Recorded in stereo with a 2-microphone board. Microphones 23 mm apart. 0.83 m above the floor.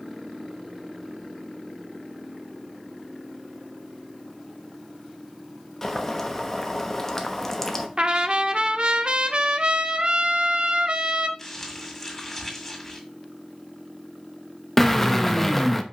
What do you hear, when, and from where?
5.8 s boiling: 15° left (ahead or behind), 1.0 m
8.0 s a trumpet: 45° right (ahead or behind), 0.6 m
11.4 s crumpling: 15° left (ahead or behind), 1.8 m
14.8 s a drill: 10° left (ahead or behind), 0.7 m